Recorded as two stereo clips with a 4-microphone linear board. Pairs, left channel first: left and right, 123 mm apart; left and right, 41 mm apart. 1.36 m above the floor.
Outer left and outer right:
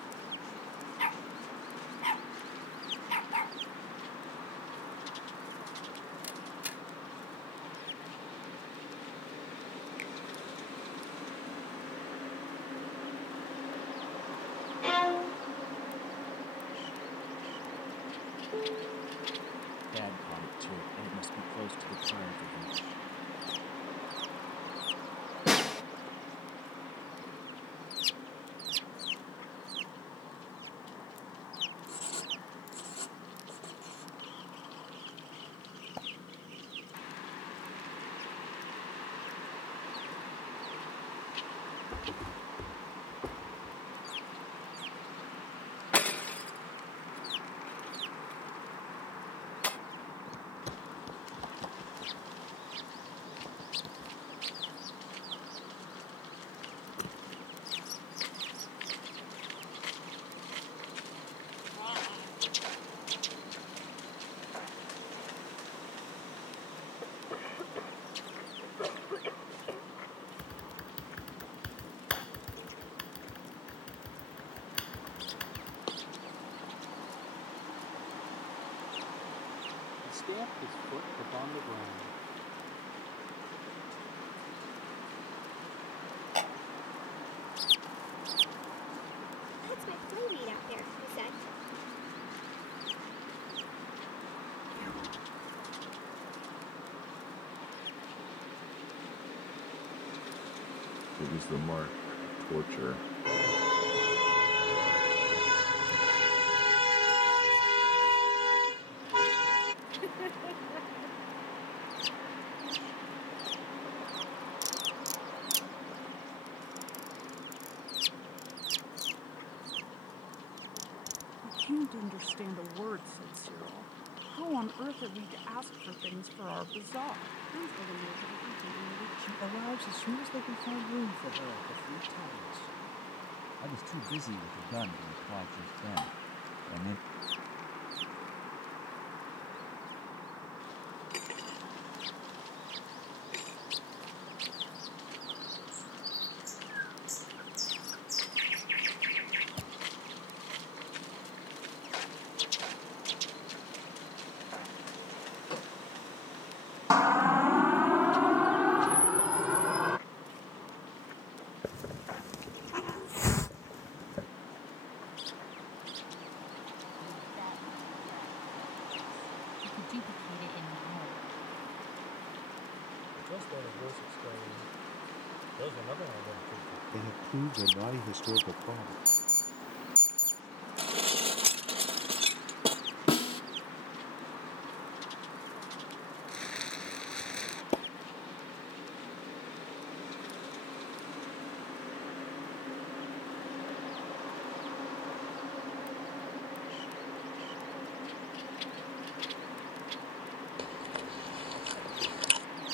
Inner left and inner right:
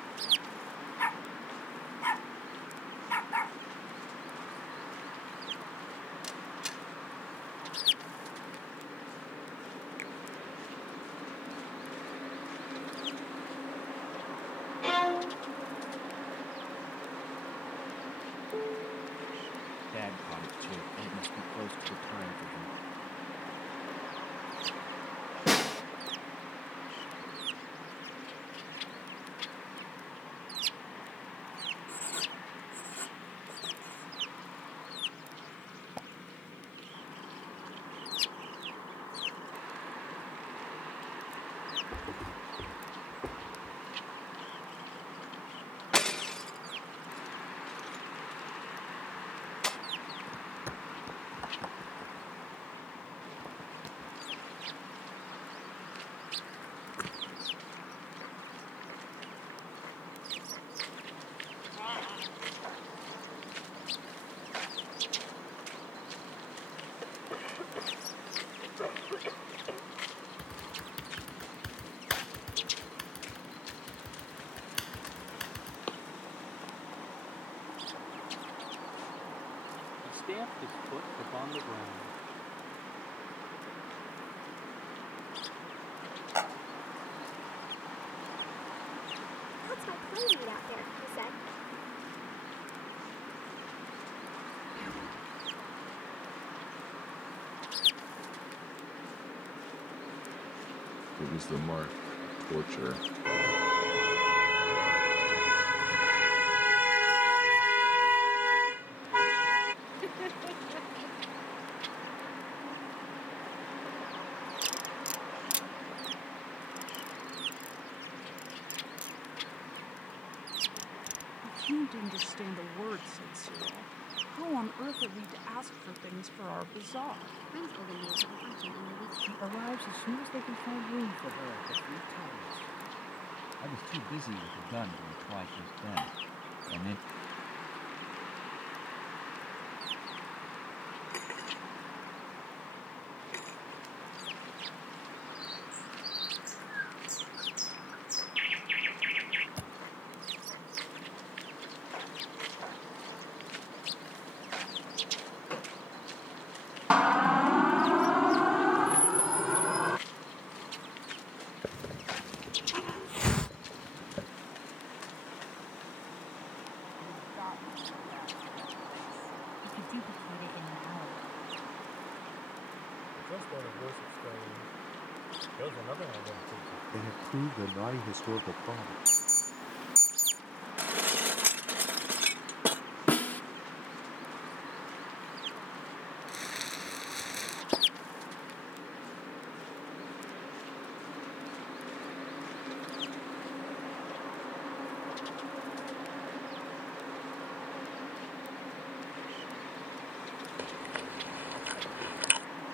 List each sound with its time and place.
1.0 s a dog barking: 70° left (ahead or behind)
6.2 s a camera shutter: 15° right (ahead or behind)
10.0 s a finger snap: 90° left
14.8 s a violin: 5° left (ahead or behind)
18.5 s a piano: 30° right (ahead or behind)
19.9 s a man speaking: 40° left (ahead or behind)
25.5 s a snare drum: 5° right (ahead or behind)
31.9 s writing: 50° left (ahead or behind)
36.0 s a splash: 25° right (ahead or behind)
41.9 s a thud: centre (ahead or behind)
45.9 s breaking glass: 10° left (ahead or behind)
50.3 s footsteps: 60° right (ahead or behind); by 54.1 s 45° right (ahead or behind)
56.9 s a splash: 65° left (ahead or behind)
61.8 s a cat meowing: 40° left (ahead or behind)
67.0 s a cough: 15° left (ahead or behind)
70.4 s typing on a keyboard: 10° left (ahead or behind)
75.9 s running footsteps: 35° left (ahead or behind); by 79.8 s 70° left (ahead or behind)
80.0 s a man speaking: 35° right (ahead or behind)
86.3 s a clap: 80° right
89.6 s a woman speaking: 75° left (ahead or behind)
94.8 s whispering: 25° left (ahead or behind)
101.2 s a man speaking: 15° left (ahead or behind)
103.2 s a car horn: 50° right (ahead or behind)
109.8 s laughter: 15° left (ahead or behind)
114.6 s cutlery clinking: 30° right (ahead or behind)
121.4 s a woman speaking: 15° right (ahead or behind)
127.5 s a woman speaking: 20° left (ahead or behind)
129.2 s a man speaking: 40° left (ahead or behind)
133.6 s a man speaking: 25° left (ahead or behind)
136.0 s tapping: 40° left (ahead or behind)
141.1 s cutlery clinking: 75° left (ahead or behind)
145.3 s a bird: 25° right (ahead or behind)
149.6 s a thud: 45° right (ahead or behind)
155.5 s a gunshot: 40° left (ahead or behind)
156.9 s a siren: 25° right (ahead or behind); by 160.0 s 10° right (ahead or behind)
161.6 s a hiss: 20° left (ahead or behind)
167.0 s a woman speaking: 75° right (ahead or behind)
169.6 s a woman speaking: 50° left (ahead or behind)
173.2 s a man speaking: 45° right (ahead or behind)
176.9 s a man speaking: 70° right (ahead or behind)
179.1 s an alarm: 10° left (ahead or behind)
180.8 s dishes clattering: 50° right (ahead or behind)
183.1 s a snare drum: 45° left (ahead or behind)
186.3 s crumpling: 5° left (ahead or behind)
187.7 s a splash: 65° left (ahead or behind)
200.6 s chewing: 50° right (ahead or behind)